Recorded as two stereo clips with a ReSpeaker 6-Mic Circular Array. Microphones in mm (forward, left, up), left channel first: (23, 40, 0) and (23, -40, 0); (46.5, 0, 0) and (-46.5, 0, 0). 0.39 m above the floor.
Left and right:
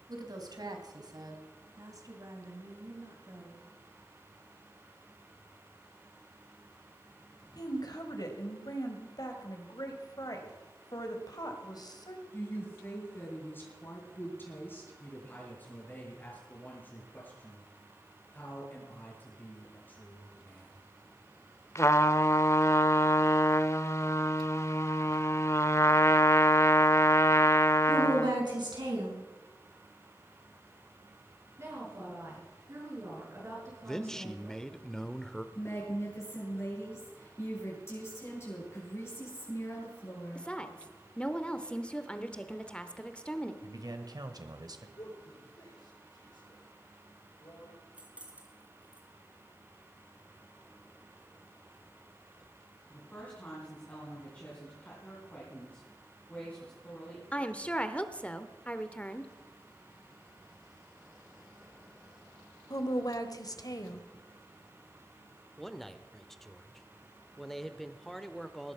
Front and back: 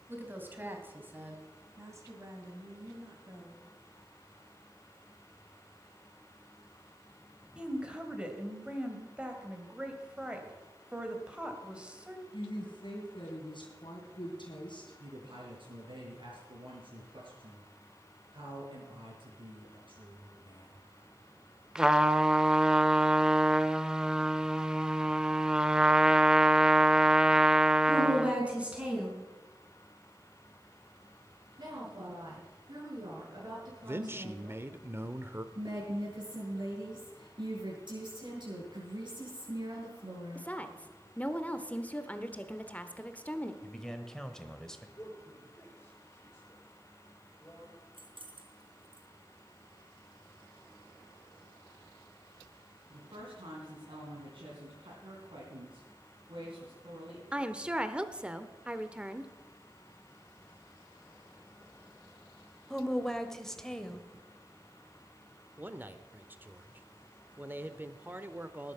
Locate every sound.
0.1 s a woman speaking: 115° right, 2.5 m
1.8 s a woman speaking: 125° right, 3 m
7.6 s a woman speaking: 105° left, 2.5 m
12.3 s a woman speaking: 30° left, 3 m
15.0 s a man speaking: 155° left, 6.5 m
21.8 s a trumpet: 105° left, 0.5 m
27.9 s a woman speaking: 105° right, 5 m
31.6 s a woman speaking: 140° right, 6.5 m
33.8 s a man speaking: 165° left, 0.8 m
35.5 s a woman speaking: 145° left, 7.5 m
40.4 s a woman speaking: 40° left, 1.0 m
43.6 s a man speaking: 80° right, 1.3 m
45.0 s a man speaking: 65° left, 7 m
47.9 s keys jangling: 165° right, 2.0 m
52.9 s a woman speaking: 160° left, 4 m
57.3 s a woman speaking: 125° left, 0.9 m
62.7 s a woman speaking: 85° left, 1.4 m
65.6 s a man speaking: 170° left, 0.8 m